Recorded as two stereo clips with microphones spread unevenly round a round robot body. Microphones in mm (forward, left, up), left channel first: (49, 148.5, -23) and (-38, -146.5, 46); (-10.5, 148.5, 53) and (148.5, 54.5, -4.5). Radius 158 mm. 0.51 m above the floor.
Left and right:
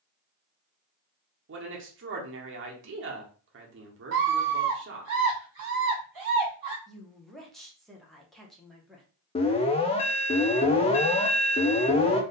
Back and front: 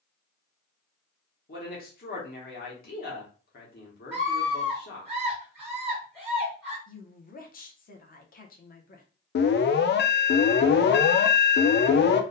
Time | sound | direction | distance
1.5 | a man speaking | 160° right | 0.9 m
4.1 | a scream | 90° right | 1.9 m
6.9 | a woman speaking | 135° left | 0.8 m
9.3 | an alarm | 120° left | 0.5 m